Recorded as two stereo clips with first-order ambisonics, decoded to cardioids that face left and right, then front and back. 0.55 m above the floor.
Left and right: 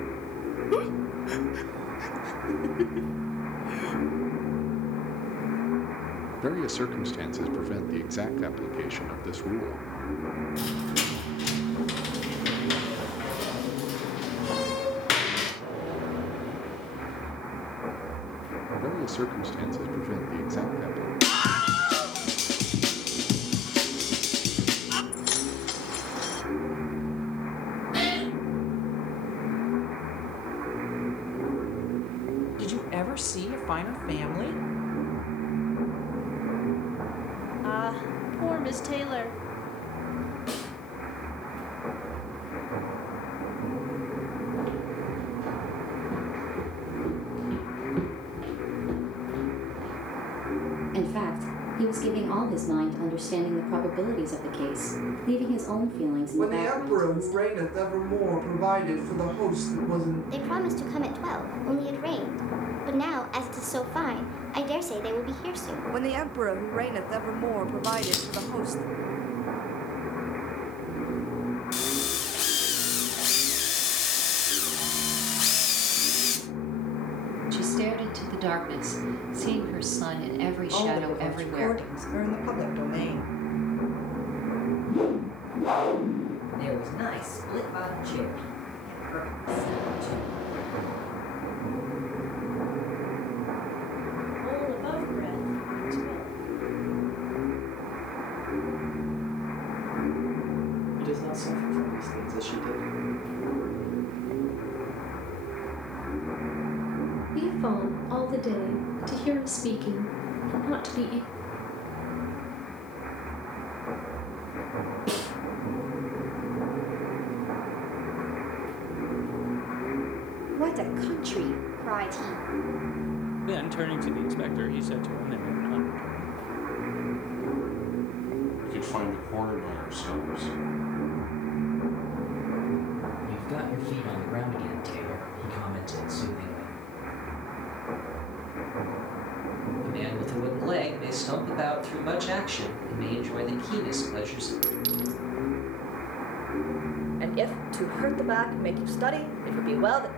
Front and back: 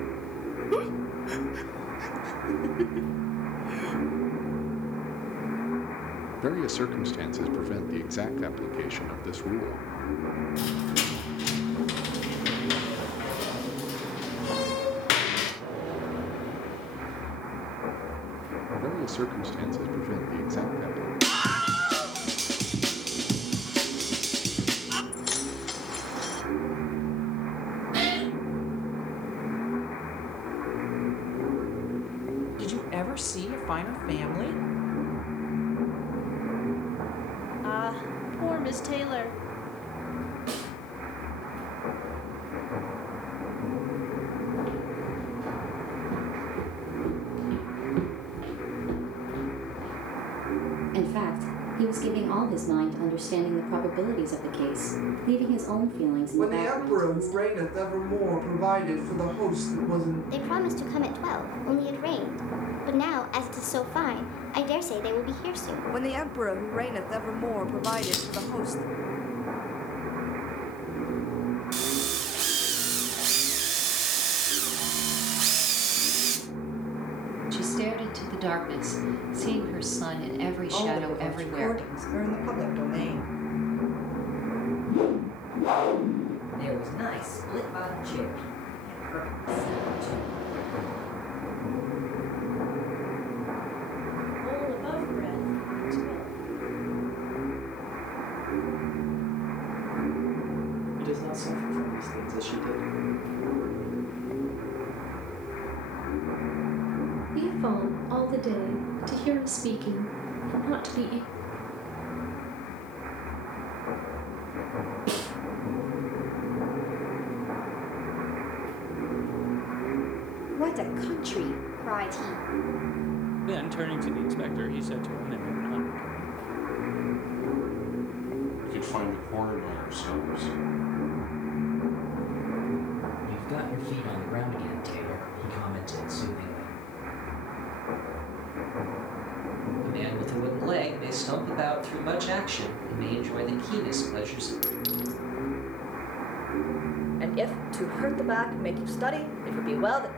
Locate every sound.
0.7 s a giggle: 105° left, 0.9 m
6.4 s a man speaking: 15° left, 0.7 m
10.6 s a squeak: 40° left, 3.5 m
15.6 s an explosion: 165° right, 7.5 m
18.8 s a man speaking: 170° left, 0.9 m
21.2 s a scream: 105° left, 0.8 m
25.1 s keys jangling: 80° left, 0.8 m
27.9 s a cat meowing: 175° left, 7 m
32.6 s a woman speaking: 60° left, 1.7 m
37.6 s a woman speaking: 30° left, 1.4 m
40.5 s a snare drum: 160° left, 3 m
44.6 s footsteps: 125° right, 3.5 m; by 50.0 s 170° left, 5.5 m
50.9 s a woman speaking: 175° right, 9.5 m
56.4 s a woman speaking: 130° right, 7 m
60.3 s a woman speaking: 5° right, 1.8 m
65.9 s a woman speaking: 80° right, 0.8 m
67.8 s scissors: 65° left, 3.5 m
71.7 s a drill: 135° left, 1.6 m
77.5 s a woman speaking: 125° right, 3.5 m
80.7 s a woman speaking: 100° left, 2.5 m
84.9 s a whoosh: 25° left, 1.5 m
86.5 s a man speaking: 60° left, 5 m
89.5 s an explosion: 50° left, 4.5 m
94.4 s a woman speaking: 90° left, 4.5 m
101.0 s a man speaking: 170° right, 9.5 m
107.3 s a woman speaking: 155° left, 2 m
115.1 s a snare drum: 175° right, 9 m
120.6 s a woman speaking: 60° right, 1.6 m
123.5 s a man speaking: 115° left, 0.9 m
128.7 s a man speaking: 40° left, 4.5 m
133.3 s a man speaking: 20° left, 5 m
139.8 s a man speaking: 170° right, 5 m
144.6 s a clink: 100° right, 2.0 m
147.2 s a woman speaking: 95° right, 2 m